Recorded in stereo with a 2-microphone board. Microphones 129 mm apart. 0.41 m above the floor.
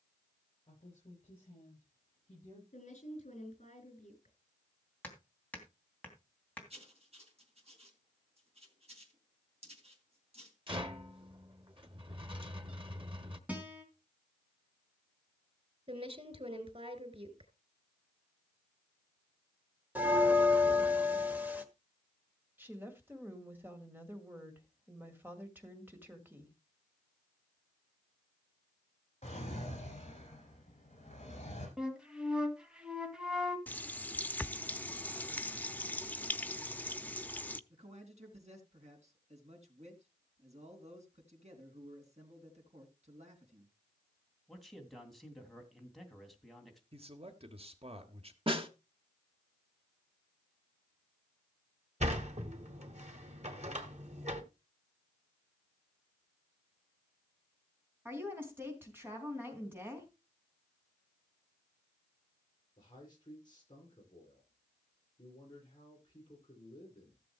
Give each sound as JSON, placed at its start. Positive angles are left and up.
{"t": 0.7, "sound": "a woman speaking", "side_deg": 45, "distance_m": 9.5}
{"t": 2.7, "sound": "a woman speaking", "side_deg": 65, "distance_m": 6.0}
{"t": 5.0, "sound": "hammering", "side_deg": 15, "distance_m": 3.0}
{"t": 6.7, "sound": "writing", "side_deg": -50, "distance_m": 3.0}
{"t": 10.7, "sound": "a rattle", "side_deg": -45, "distance_m": 1.3}
{"t": 13.5, "sound": "a guitar", "side_deg": -10, "distance_m": 3.5}
{"t": 15.9, "sound": "a woman speaking", "side_deg": -50, "distance_m": 3.0}
{"t": 19.9, "sound": "a bell", "side_deg": -10, "distance_m": 1.5}
{"t": 22.6, "sound": "a woman speaking", "side_deg": -15, "distance_m": 2.5}
{"t": 29.2, "sound": "a drawer", "side_deg": 55, "distance_m": 5.0}
{"t": 31.8, "sound": "a flute", "side_deg": -5, "distance_m": 1.7}
{"t": 33.7, "sound": "a running tap", "side_deg": 15, "distance_m": 0.6}
{"t": 37.7, "sound": "a man speaking", "side_deg": -60, "distance_m": 3.5}
{"t": 44.5, "sound": "a man speaking", "side_deg": 0, "distance_m": 3.0}
{"t": 46.9, "sound": "a man speaking", "side_deg": -50, "distance_m": 1.4}
{"t": 48.5, "sound": "a snare drum", "side_deg": -45, "distance_m": 1.4}
{"t": 52.0, "sound": "a sliding door", "side_deg": -65, "distance_m": 1.9}
{"t": 58.0, "sound": "a woman speaking", "side_deg": -15, "distance_m": 4.0}
{"t": 62.8, "sound": "a man speaking", "side_deg": 35, "distance_m": 9.0}